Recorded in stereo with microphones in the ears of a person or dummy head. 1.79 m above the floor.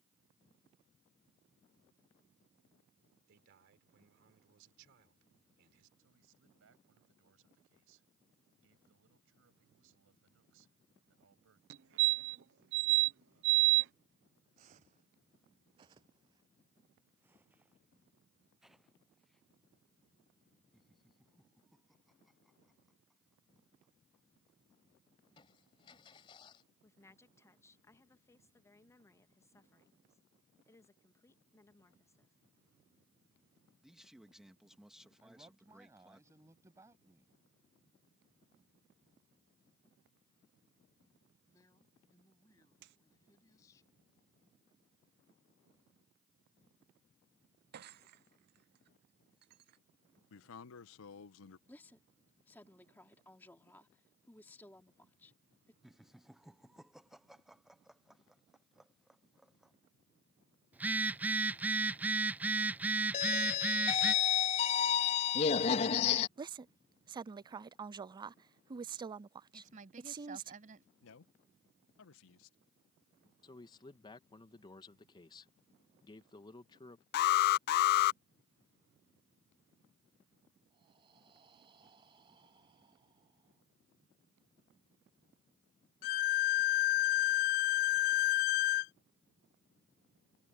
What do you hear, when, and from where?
3.3 s a man speaking: 65° right (ahead or behind)
6.0 s a man speaking: 75° right (ahead or behind)
11.7 s a fire alarm: 65° right (ahead or behind)
14.6 s footsteps: 45° right (ahead or behind); by 19.5 s 5° left (ahead or behind)
20.7 s laughter: centre (ahead or behind)
25.3 s crushing: 30° left (ahead or behind)
26.8 s a woman speaking: 15° left (ahead or behind)
33.8 s a man speaking: centre (ahead or behind)
35.2 s a man speaking: 20° right (ahead or behind)
41.5 s a woman speaking: 20° left (ahead or behind)
42.8 s a snare drum: 65° right (ahead or behind)
47.7 s breaking glass: 55° right (ahead or behind)
50.3 s a man speaking: 75° left (ahead or behind)
51.7 s a woman speaking: 10° left (ahead or behind)
55.8 s laughter: centre (ahead or behind)
60.7 s a phone buzzing: 10° right (ahead or behind)
63.1 s a doorbell: 35° left (ahead or behind)
66.4 s a woman speaking: 20° right (ahead or behind)
69.5 s a woman speaking: 45° right (ahead or behind)
71.0 s a man speaking: 70° left (ahead or behind)
73.4 s a man speaking: 25° left (ahead or behind)
77.1 s an alarm: 60° left (ahead or behind)
80.7 s breathing: 30° right (ahead or behind)
86.0 s a violin: 55° left (ahead or behind)